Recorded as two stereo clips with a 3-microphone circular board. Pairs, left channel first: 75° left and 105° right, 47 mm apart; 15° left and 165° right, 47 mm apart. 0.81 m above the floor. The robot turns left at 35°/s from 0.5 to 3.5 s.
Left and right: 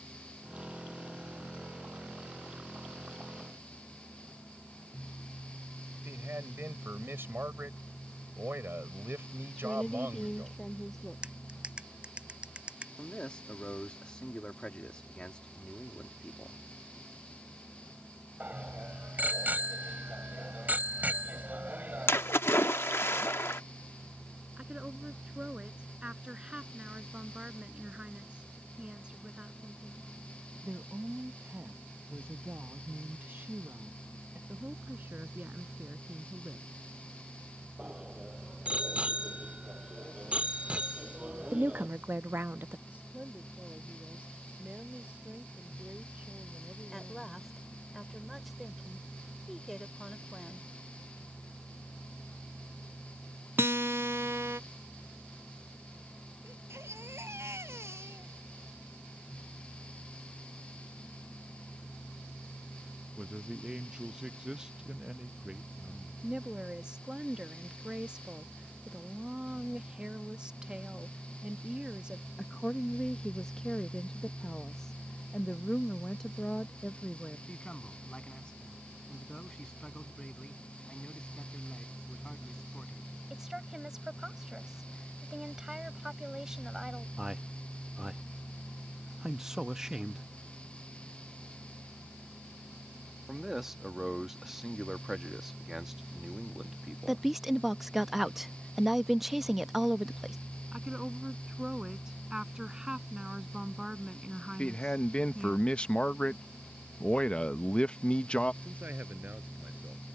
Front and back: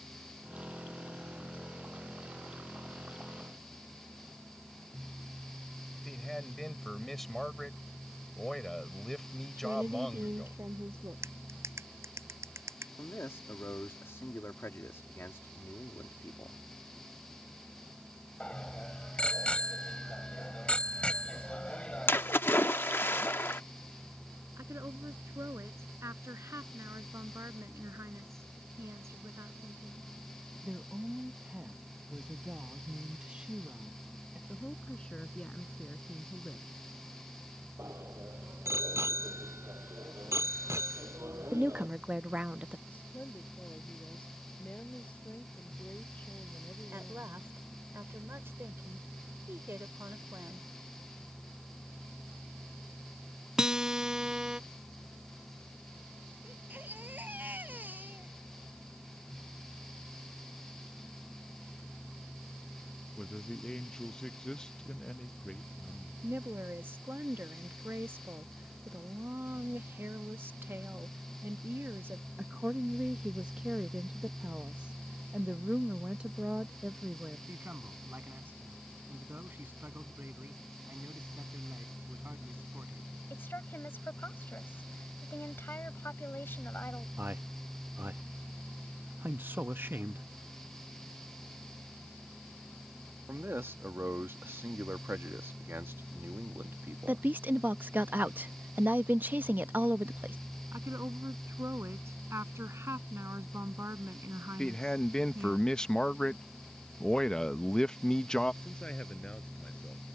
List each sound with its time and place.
6.0 s a man speaking: 70° right
9.6 s a woman speaking: 160° left
11.2 s cutlery clinking: 170° right
13.0 s a man speaking: 10° left
18.4 s a bicycle bell: 50° right
22.1 s a splash: 50° left
24.6 s a woman speaking: 170° right
30.6 s a woman speaking: 110° right
34.5 s a woman speaking: 55° right
37.8 s a bicycle bell: 165° right
41.5 s a woman speaking: 115° right
42.9 s a woman speaking: 45° right
46.9 s a woman speaking: 170° left
53.6 s a guitar: 95° right
56.4 s a baby crying: 120° right
63.2 s a man speaking: 45° right
66.2 s a woman speaking: 165° right
72.4 s a woman speaking: 145° left
77.5 s a man speaking: 150° left
83.3 s a woman speaking: 25° right
87.2 s a man speaking: 175° right
93.3 s a man speaking: straight behind
97.1 s a woman speaking: 175° left
100.7 s a woman speaking: straight behind
104.6 s a man speaking: 65° left
108.6 s a man speaking: 55° right